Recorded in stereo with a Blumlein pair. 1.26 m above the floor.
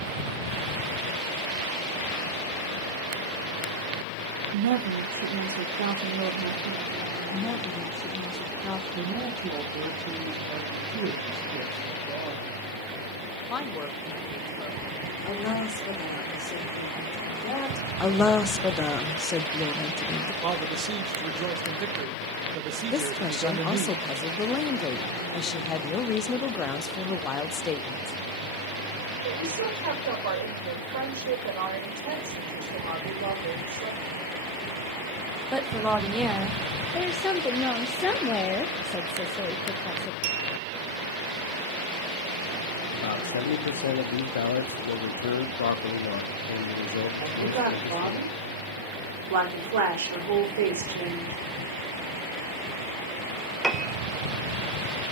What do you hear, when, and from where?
4.5 s a woman speaking: 60° right, 0.7 m
7.3 s a woman speaking: 15° left, 1.3 m
8.9 s a man speaking: 40° right, 2.5 m
13.5 s a woman speaking: 25° left, 1.0 m
15.2 s a woman speaking: 40° left, 3.5 m
18.0 s a woman speaking: 20° left, 0.7 m
20.4 s a man speaking: 35° right, 1.4 m
22.9 s a woman speaking: 25° left, 0.8 m
29.2 s a woman speaking: 60° right, 4 m
35.5 s a woman speaking: straight ahead, 1.2 m
36.9 s a woman speaking: 15° left, 0.8 m
40.2 s a clink: 50° right, 0.6 m
42.9 s a man speaking: 65° left, 0.6 m
47.2 s a woman speaking: 60° right, 4 m
53.6 s a piano: 5° right, 1.1 m